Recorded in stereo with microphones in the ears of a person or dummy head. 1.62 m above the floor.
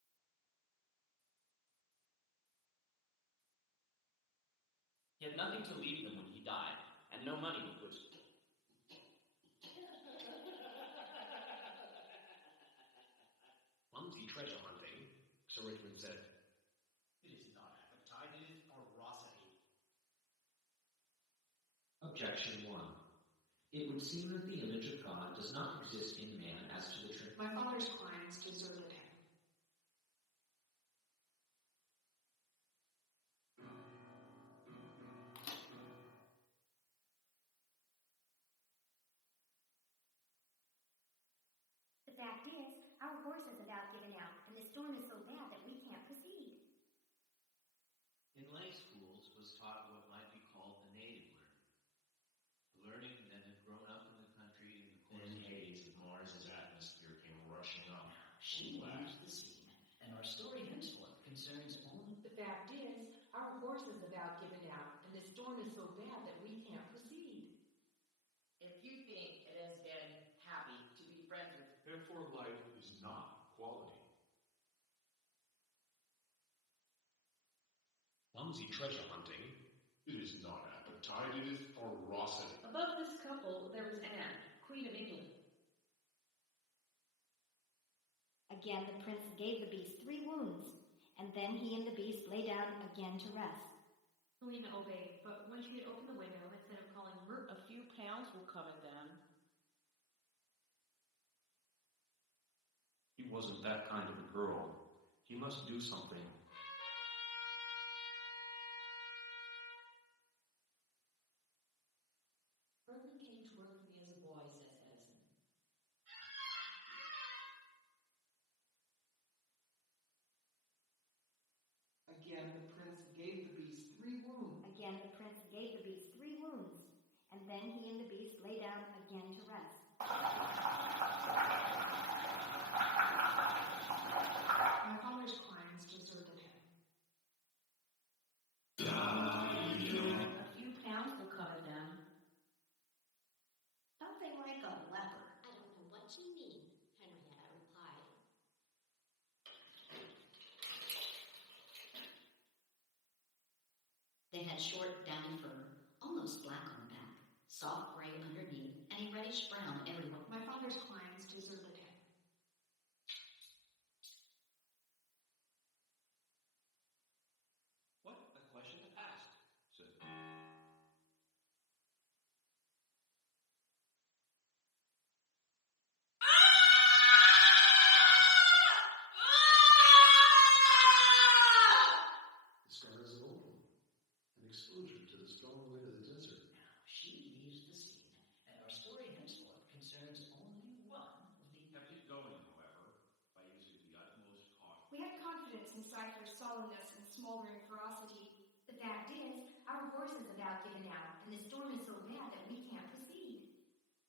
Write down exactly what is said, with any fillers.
He had nothing to leave them when he died, and no money which... Clumsy treasure hunting, Sir Richmond said. It is not appetite, it is ferocity. Objection one. It would seem that the image of God does not exist in man as to the Trinity. My father's clients deserted him. The fact is, our horse is about given out, and the storm is so bad that we can't proceed. In lay schools was taught what might be called the native learning. The learning that had grown up in the country in the course of haze of Mars's atmosphere came rushing up. She leaves the scene, and our story henceforth concerns only... The fact is, our horse is about given out, and the storm is so bad that we can't proceed. If you think it has been happy to be friends with... Therefore life is not quality. Clumsy treasure hunting. It is not appetite, it is ferocity. Above this couple, there was Anne, Queen of England. Again the prince gave the beast three wounds, and then he and the beast lay down again to rest. Selina obeyed, but when she had opened the window, instead of calling her, a few pounds will cover them. He wasn't that kind of a girl. He must do something. Bertha came to work with me as a boy, says Edison. Again the prince gave the beast three wounds. Again the prince gave the beast three wounds, and then he and the beast lay down again to rest. My father's clients deserted him. A few pounds will cover them. Something like a leper. I don't know what you mean, Henrietta replied. They had short, downy fur, almost black on the back, soft gray underneath, and a reddish brown everywhere. My father's clients deserted him. What a question to ask, said he. The scar is open, an exposure to the strong wind of the desert. Now she leaves the scene, and our story henceforth concerns only one of the... Kept it going, however, by using the utmost caution. We had confidence in Cypher's sullenness and smoldering ferocity. The fact is, our horse is about given out, and the storm is so bad that we can't proceed.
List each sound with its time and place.
5.2 s a man speaking: 55° left (ahead or behind), 1.5 m; by 8.0 s 20° right (ahead or behind), 0.8 m
8.1 s ticking: 60° right (ahead or behind), 1.9 m
9.7 s laughter: 75° left (ahead or behind), 1.4 m
13.9 s a man speaking: 10° right (ahead or behind), 0.9 m
17.2 s a man speaking: 70° left (ahead or behind), 1.7 m
22.0 s a man speaking: 70° right (ahead or behind), 2 m
27.4 s a woman speaking: 80° right, 1.2 m
33.6 s a piano: 75° right (ahead or behind), 1.6 m
35.4 s a microwave: 70° left (ahead or behind), 0.6 m
42.1 s a woman speaking: 15° right (ahead or behind), 0.8 m
48.3 s a man speaking: 75° right (ahead or behind), 2 m
55.1 s a man speaking: 75° left (ahead or behind), 1.6 m
58.0 s a man speaking: 65° left (ahead or behind), 1.7 m
62.2 s a woman speaking: 30° right (ahead or behind), 0.7 m
68.6 s a woman speaking: 55° right (ahead or behind), 1.1 m
71.8 s a man speaking: 35° right (ahead or behind), 1.0 m
78.3 s a man speaking: 15° left (ahead or behind), 0.8 m
80.1 s a man speaking: 85° left, 1.6 m
82.6 s a woman speaking: 15° right (ahead or behind), 0.7 m
88.5 s a woman speaking: 25° left (ahead or behind), 0.5 m
94.4 s a woman speaking: 60° right (ahead or behind), 0.9 m
97.5 s a woman speaking: 35° right (ahead or behind), 0.5 m
103.2 s a man speaking: 65° right (ahead or behind), 0.8 m
106.5 s a trumpet: 55° left (ahead or behind), 1.3 m
112.9 s a woman speaking: 50° right (ahead or behind), 1.4 m
116.1 s a squeak: 60° right (ahead or behind), 1.5 m
122.1 s a woman speaking: 80° right, 1.2 m
124.6 s a woman speaking: 10° left (ahead or behind), 0.5 m
130.0 s boiling: 45° right (ahead or behind), 0.8 m
134.8 s a woman speaking: 70° right (ahead or behind), 1.4 m
138.8 s singing: 50° left (ahead or behind), 1.4 m
140.3 s a woman speaking: 75° right (ahead or behind), 2 m
144.0 s a woman speaking: 75° right (ahead or behind), 1.0 m
145.4 s a woman speaking: 55° left (ahead or behind), 1.0 m
149.4 s keys jangling: 55° right (ahead or behind), 1.5 m
154.3 s a woman speaking: 65° left (ahead or behind), 1.2 m
160.3 s a woman speaking: 75° right (ahead or behind), 1.2 m
163.1 s a splash: 15° left (ahead or behind), 0.6 m
168.0 s a man speaking: 40° right (ahead or behind), 0.8 m
170.0 s a piano: 85° left, 1.9 m
176.2 s a scream: 65° left (ahead or behind), 2 m
182.7 s a man speaking: 45° right (ahead or behind), 1.2 m
186.5 s a man speaking: 65° left (ahead or behind), 2.0 m
191.7 s a man speaking: 80° left, 1.7 m
194.9 s a woman speaking: 65° right (ahead or behind), 1.2 m
198.7 s a woman speaking: 75° left (ahead or behind), 1.7 m